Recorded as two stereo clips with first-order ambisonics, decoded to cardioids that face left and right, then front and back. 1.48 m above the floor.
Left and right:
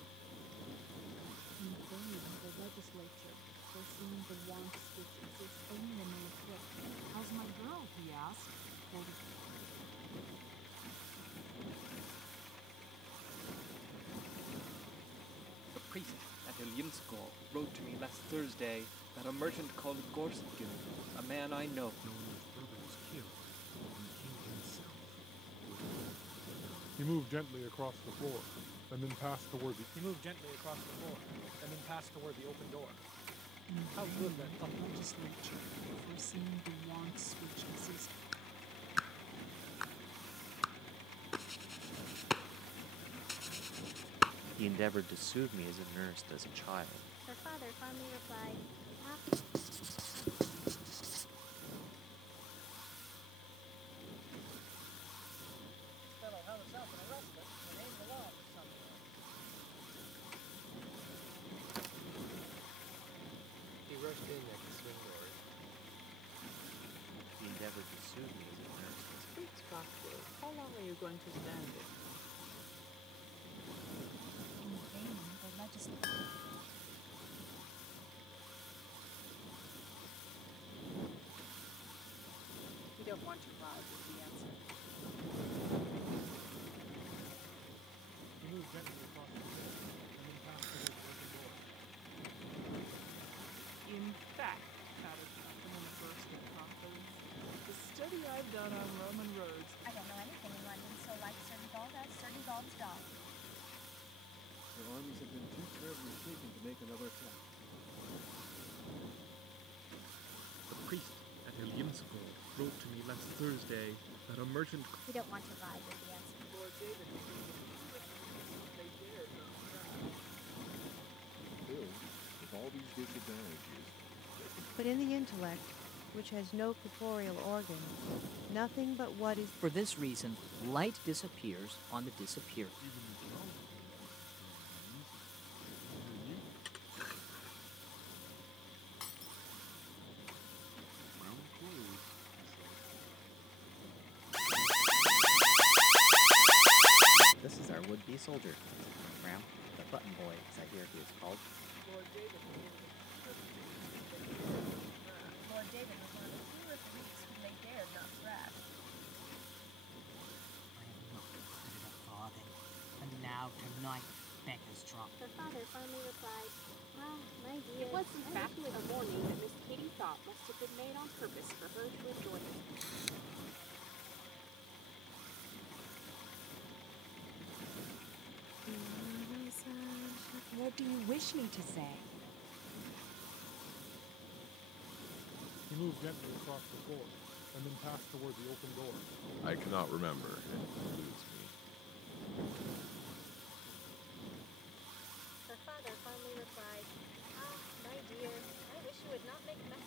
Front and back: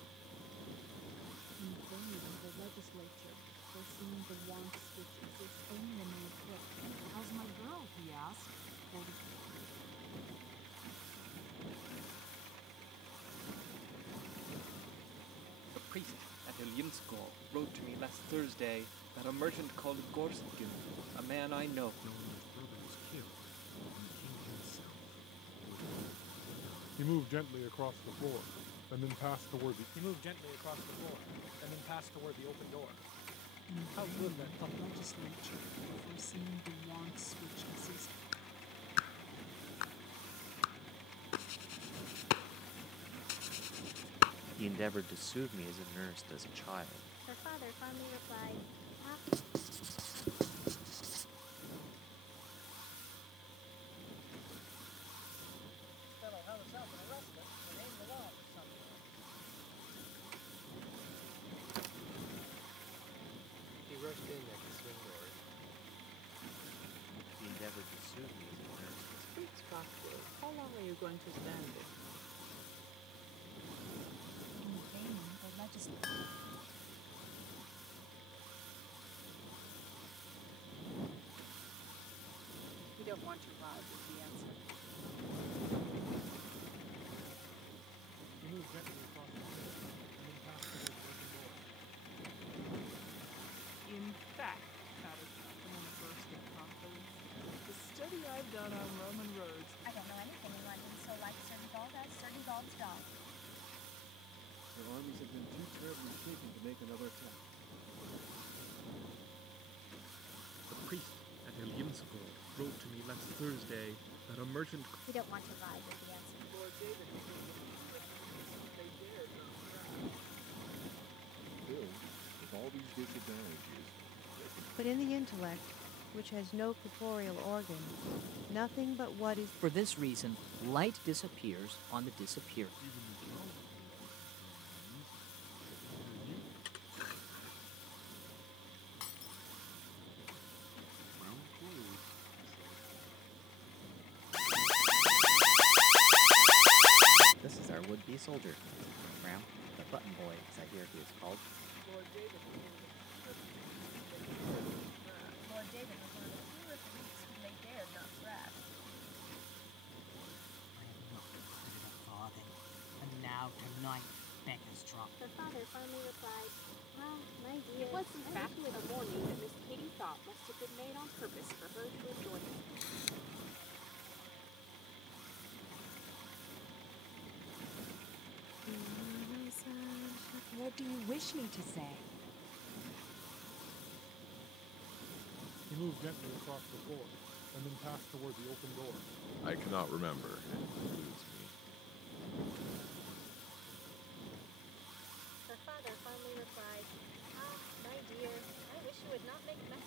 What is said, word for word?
Invaried the legislature, foreseeing the wants which exist only in the eclipse. "How's my girl?" he asked. The priest at Ilyimskoye wrote to me last Thursday that a merchant called Gorskin, a man I know, knowing his brother was killed, and the king himself. He moved gently across the floor, and then passed toward the... He moved gently across the floor, and then passed toward the open door. How good that the legislature, foreseeing the wants which exist. He endeavored to soothe me as a nurse does a child. Her father fondly replied, He rushed in at the swing doors. He endeavored to soothe me as a nurse. Speak softly. How long are you going to stand there? In vain, the legislature. We don't want you robbed, was the answer. He moved gently across the floor and then passed toward the open door. In fact, added Captain in a burst of confidence, the study I've done on Roman roads. I don't know anything in London so like Sir Dugald as Sir Dugald's dog. Their armies have been too terribly shaken to make another attack. The priest at Ilyimskoye wrote to me last Thursday that a merchant... We don't want to ride with the answer. Lord David, they dared not try. Still, with all these disadvantages... But in the intellect, which has no corporeal organ, nothing but what is... For this reason, light disappears on the disappear. This is our would-be soldier, Brown, the button boy, as I hear he is called. Lord David was one of the Lord David was one of the fewer Greeks whom they dared not thrash. I have not considered a farthing, and now tonight beggars drop. Her father finally replied, "Ah, my dear." It was in fact a warning that Miss Katie thought must have been made on purpose for her to enjoy it. What do you wish me to say? He moved gently across the floor, and then passed toward the open door. I cannot remember. It eludes me. Her father finally replied, "Ah, my dear, I wish you would not make mess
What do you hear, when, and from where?
1.6 s a woman speaking: 135° right
7.1 s a woman speaking: 120° right
15.8 s a man speaking: 175° right
22.0 s a man speaking: 15° right
27.0 s a man speaking: 5° left
29.9 s a man speaking: 15° right
33.7 s a woman speaking: 65° right
38.3 s a clap: 10° left
44.6 s a man speaking: 95° right
47.3 s a woman speaking: 15° left
49.3 s writing: 145° right
56.0 s a man speaking: 35° right
61.7 s tearing paper: 165° right
63.9 s a man speaking: 105° right
67.4 s a man speaking: 60° right
69.4 s a woman speaking: 160° left
74.6 s a woman speaking: 160° right
76.0 s a chime: 65° left
83.0 s a woman speaking: 135° left
88.4 s a man speaking: 125° right
90.6 s a camera shutter: 105° right
93.9 s a woman speaking: 65° right
99.8 s a woman speaking: 25° left
104.8 s a man speaking: 175° left
110.7 s a man speaking: 110° right
115.1 s a woman speaking: straight ahead
116.5 s a woman speaking: 165° right
121.7 s a man speaking: 150° left
124.8 s a woman speaking: 45° left
129.6 s a man speaking: 170° right
132.8 s a man speaking: 45° left
136.6 s dishes clattering: 20° left
139.0 s breaking glass: 30° left
141.2 s a man speaking: 135° right
144.3 s an alarm: 10° left
147.4 s a man speaking: 135° left
151.8 s a woman speaking: 150° right
155.4 s a woman speaking: 95° right
160.8 s a man speaking: 5° right
165.2 s a woman speaking: straight ahead
167.8 s a woman speaking: 80° right
172.8 s a camera shutter: 5° left
178.4 s singing: 35° left
180.5 s a woman speaking: 90° right
185.7 s a man speaking: 115° left
189.4 s a man speaking: 55° left
195.5 s a woman speaking: 160° left